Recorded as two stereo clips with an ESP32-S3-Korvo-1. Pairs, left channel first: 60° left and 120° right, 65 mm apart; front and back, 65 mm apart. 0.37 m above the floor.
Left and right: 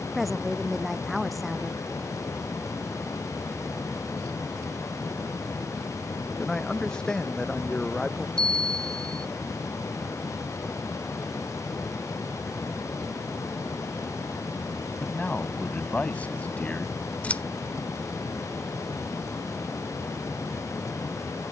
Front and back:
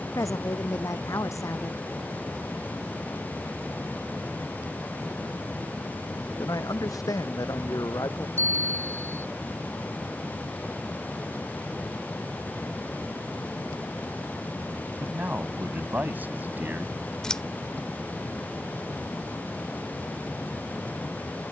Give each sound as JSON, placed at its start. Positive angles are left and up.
{"t": 0.1, "sound": "a woman speaking", "azimuth_deg": -30}
{"t": 6.4, "sound": "a man speaking", "azimuth_deg": -20}
{"t": 8.4, "sound": "a bell", "azimuth_deg": -5}
{"t": 15.0, "sound": "a man speaking", "azimuth_deg": 125}
{"t": 17.2, "sound": "scissors", "azimuth_deg": 65}